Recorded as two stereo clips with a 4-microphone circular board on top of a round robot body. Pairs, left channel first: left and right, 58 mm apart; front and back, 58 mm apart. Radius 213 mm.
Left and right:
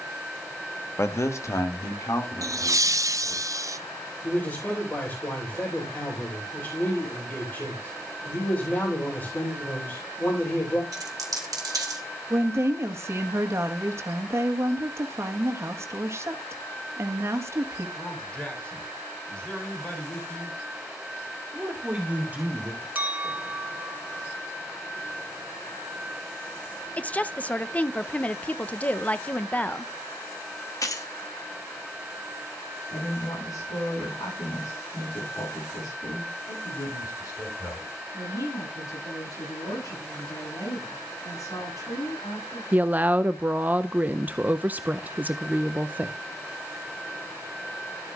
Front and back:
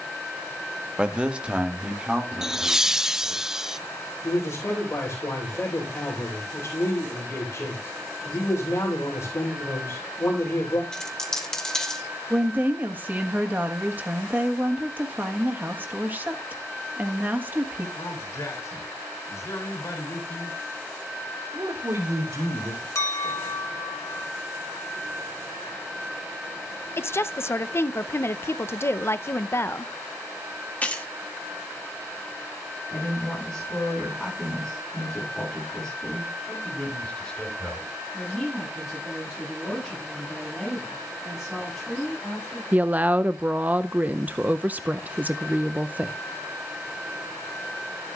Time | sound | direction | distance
1.0 | a man speaking | 110° left | 1.2 m
2.4 | laughter | 100° right | 0.9 m
4.2 | a man speaking | 40° left | 3 m
10.9 | a dropped coin | 80° right | 1.5 m
12.3 | a woman speaking | 125° right | 1.4 m
18.0 | a man speaking | 20° left | 3.5 m
21.5 | a woman speaking | 155° right | 3 m
22.9 | a clink | 30° right | 1.6 m
27.0 | a woman speaking | 30° left | 0.8 m
30.8 | keys jangling | 65° left | 1.1 m
32.9 | a woman speaking | 80° left | 7.5 m
36.5 | a man speaking | 75° left | 8.5 m
38.1 | a woman speaking | 90° left | 7 m
42.7 | a woman speaking | 135° right | 0.7 m